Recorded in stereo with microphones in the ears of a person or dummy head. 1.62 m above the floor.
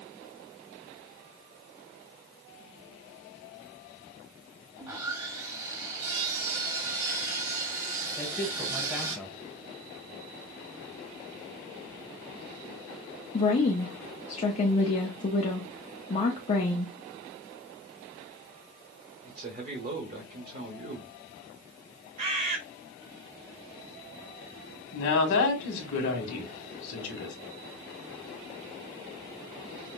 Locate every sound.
4.8 s sawing: 20° right (ahead or behind), 1.2 m
8.2 s a man speaking: centre (ahead or behind), 1.0 m
13.3 s a woman speaking: 30° left (ahead or behind), 0.5 m
19.2 s a man speaking: 40° right (ahead or behind), 0.9 m
22.2 s a bird: 40° right (ahead or behind), 0.8 m
24.9 s a woman speaking: 80° left, 1.4 m